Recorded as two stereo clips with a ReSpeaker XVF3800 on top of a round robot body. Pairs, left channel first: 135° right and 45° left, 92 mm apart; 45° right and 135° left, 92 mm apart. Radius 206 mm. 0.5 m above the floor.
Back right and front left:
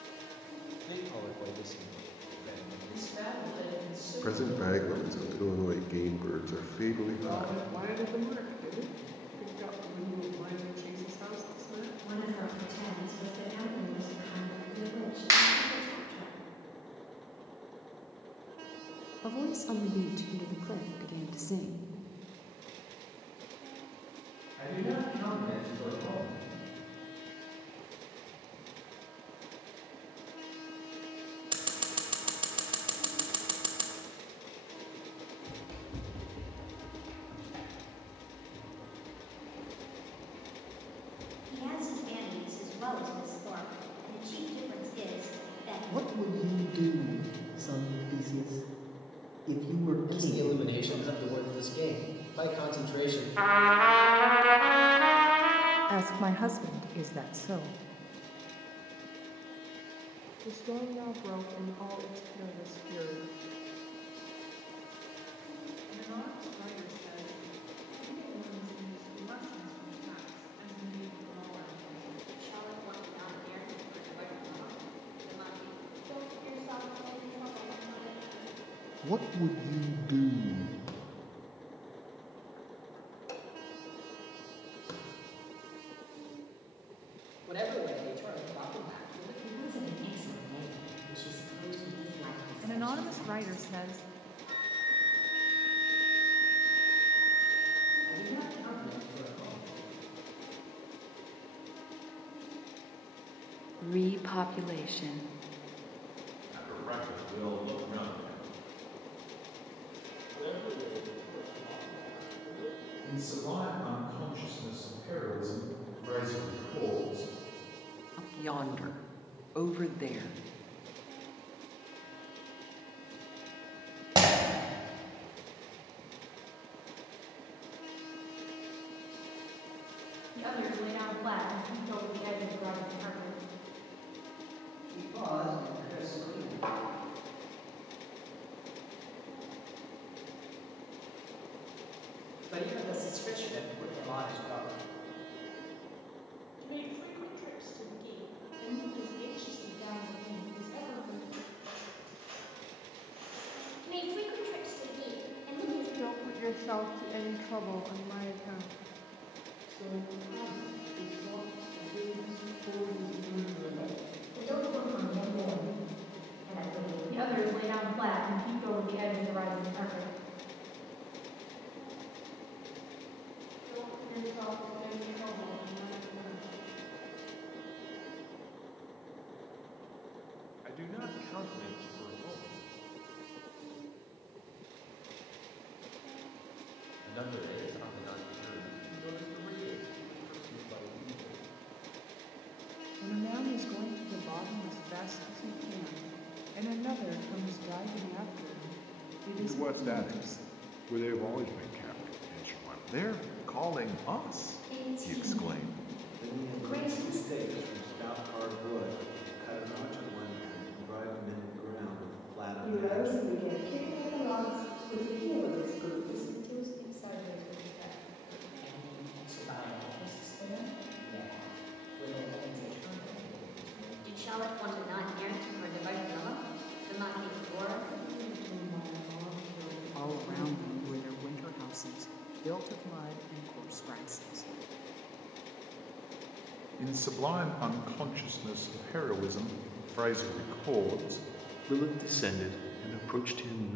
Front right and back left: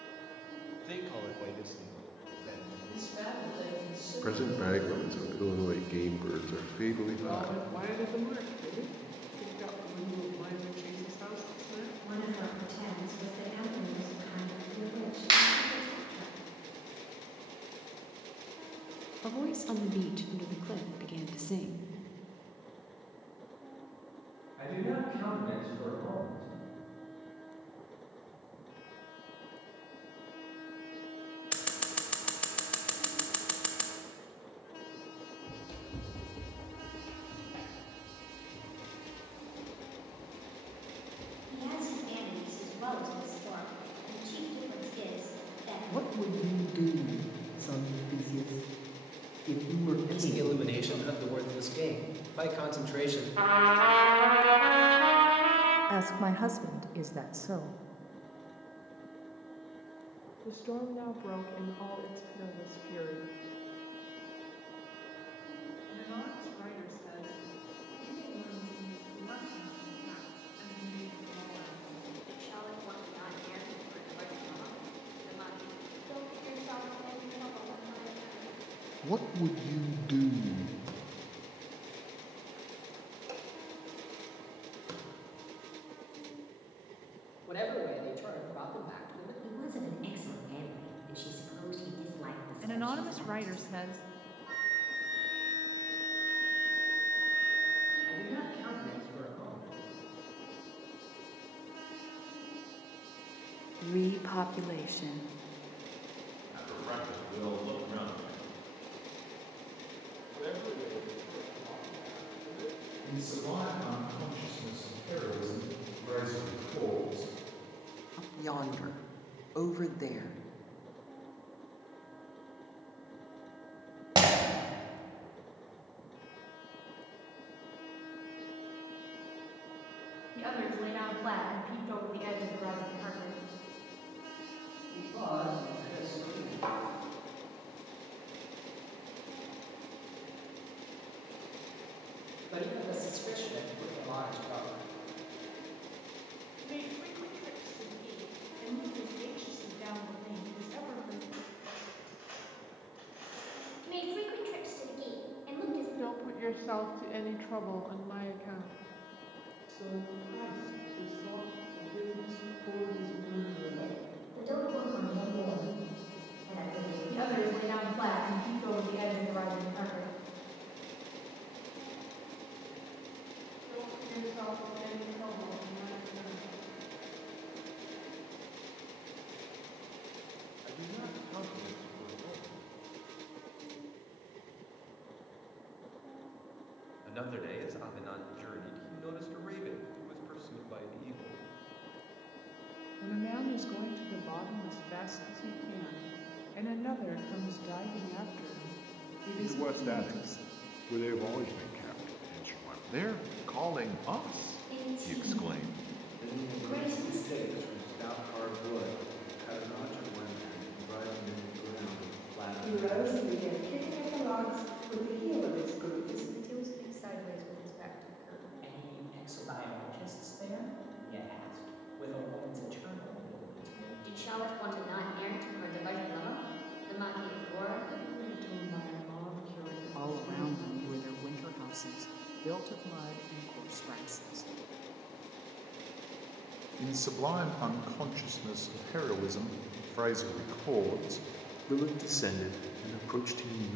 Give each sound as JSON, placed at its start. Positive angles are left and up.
{"t": 0.8, "sound": "a man speaking", "azimuth_deg": -120, "distance_m": 1.2}
{"t": 2.9, "sound": "a woman speaking", "azimuth_deg": 95, "distance_m": 3.5}
{"t": 4.2, "sound": "a man speaking", "azimuth_deg": -110, "distance_m": 0.9}
{"t": 7.2, "sound": "a woman speaking", "azimuth_deg": 55, "distance_m": 1.4}
{"t": 12.0, "sound": "a woman speaking", "azimuth_deg": 155, "distance_m": 3.0}
{"t": 15.3, "sound": "a clap", "azimuth_deg": 100, "distance_m": 2.5}
{"t": 19.2, "sound": "a woman speaking", "azimuth_deg": -115, "distance_m": 1.0}
{"t": 24.6, "sound": "a man speaking", "azimuth_deg": 100, "distance_m": 3.5}
{"t": 31.5, "sound": "scissors", "azimuth_deg": 30, "distance_m": 0.9}
{"t": 35.5, "sound": "running footsteps", "azimuth_deg": -15, "distance_m": 1.1}
{"t": 41.5, "sound": "a woman speaking", "azimuth_deg": 120, "distance_m": 2.5}
{"t": 45.9, "sound": "a man speaking", "azimuth_deg": 20, "distance_m": 1.3}
{"t": 50.1, "sound": "a man speaking", "azimuth_deg": -140, "distance_m": 1.1}
{"t": 53.4, "sound": "a trumpet", "azimuth_deg": 125, "distance_m": 0.9}
{"t": 55.9, "sound": "a woman speaking", "azimuth_deg": 95, "distance_m": 0.7}
{"t": 60.5, "sound": "a woman speaking", "azimuth_deg": 10, "distance_m": 0.7}
{"t": 65.9, "sound": "a woman speaking", "azimuth_deg": 15, "distance_m": 1.8}
{"t": 72.3, "sound": "a woman speaking", "azimuth_deg": 35, "distance_m": 1.9}
{"t": 76.1, "sound": "a woman speaking", "azimuth_deg": 65, "distance_m": 2.0}
{"t": 79.0, "sound": "a man speaking", "azimuth_deg": 35, "distance_m": 0.7}
{"t": 80.9, "sound": "a rattle", "azimuth_deg": 180, "distance_m": 1.1}
{"t": 87.5, "sound": "a man speaking", "azimuth_deg": 15, "distance_m": 1.8}
{"t": 89.4, "sound": "a woman speaking", "azimuth_deg": 65, "distance_m": 1.9}
{"t": 92.6, "sound": "a woman speaking", "azimuth_deg": 70, "distance_m": 0.7}
{"t": 94.5, "sound": "a flute", "azimuth_deg": -170, "distance_m": 3.0}
{"t": 98.1, "sound": "a man speaking", "azimuth_deg": -155, "distance_m": 2.5}
{"t": 103.8, "sound": "a woman speaking", "azimuth_deg": -75, "distance_m": 0.7}
{"t": 106.5, "sound": "a man speaking", "azimuth_deg": 90, "distance_m": 2.0}
{"t": 110.3, "sound": "a man speaking", "azimuth_deg": -155, "distance_m": 2.0}
{"t": 113.0, "sound": "a man speaking", "azimuth_deg": 105, "distance_m": 2.5}
{"t": 118.2, "sound": "a woman speaking", "azimuth_deg": -70, "distance_m": 0.8}
{"t": 124.2, "sound": "breaking glass", "azimuth_deg": 90, "distance_m": 0.9}
{"t": 130.3, "sound": "a woman speaking", "azimuth_deg": 70, "distance_m": 1.6}
{"t": 134.9, "sound": "a man speaking", "azimuth_deg": 100, "distance_m": 2.0}
{"t": 136.6, "sound": "a thud", "azimuth_deg": 75, "distance_m": 2.5}
{"t": 142.5, "sound": "a man speaking", "azimuth_deg": 125, "distance_m": 2.0}
{"t": 146.6, "sound": "a woman speaking", "azimuth_deg": -150, "distance_m": 1.6}
{"t": 151.3, "sound": "cutlery clinking", "azimuth_deg": 65, "distance_m": 2.0}
{"t": 153.8, "sound": "a woman speaking", "azimuth_deg": 65, "distance_m": 2.5}
{"t": 156.0, "sound": "a woman speaking", "azimuth_deg": -100, "distance_m": 0.7}
{"t": 159.7, "sound": "a woman speaking", "azimuth_deg": 85, "distance_m": 2.0}
{"t": 163.6, "sound": "a woman speaking", "azimuth_deg": 125, "distance_m": 3.5}
{"t": 167.1, "sound": "a woman speaking", "azimuth_deg": 10, "distance_m": 1.7}
{"t": 173.7, "sound": "a woman speaking", "azimuth_deg": 170, "distance_m": 3.0}
{"t": 180.6, "sound": "a man speaking", "azimuth_deg": 130, "distance_m": 1.1}
{"t": 187.1, "sound": "a man speaking", "azimuth_deg": -140, "distance_m": 1.3}
{"t": 193.0, "sound": "a woman speaking", "azimuth_deg": 0, "distance_m": 0.9}
{"t": 199.4, "sound": "a man speaking", "azimuth_deg": -90, "distance_m": 0.7}
{"t": 202.9, "sound": "a man speaking", "azimuth_deg": -165, "distance_m": 0.7}
{"t": 204.7, "sound": "a woman speaking", "azimuth_deg": 160, "distance_m": 3.0}
{"t": 206.2, "sound": "a man speaking", "azimuth_deg": 10, "distance_m": 1.7}
{"t": 212.6, "sound": "a woman speaking", "azimuth_deg": -155, "distance_m": 1.8}
{"t": 216.3, "sound": "a woman speaking", "azimuth_deg": -160, "distance_m": 1.9}
{"t": 218.6, "sound": "a man speaking", "azimuth_deg": -170, "distance_m": 3.0}
{"t": 224.0, "sound": "a woman speaking", "azimuth_deg": 5, "distance_m": 1.9}
{"t": 228.0, "sound": "a woman speaking", "azimuth_deg": 35, "distance_m": 1.5}
{"t": 229.9, "sound": "a woman speaking", "azimuth_deg": 175, "distance_m": 0.8}
{"t": 236.8, "sound": "a man speaking", "azimuth_deg": 100, "distance_m": 0.8}
{"t": 241.7, "sound": "a man speaking", "azimuth_deg": -70, "distance_m": 0.8}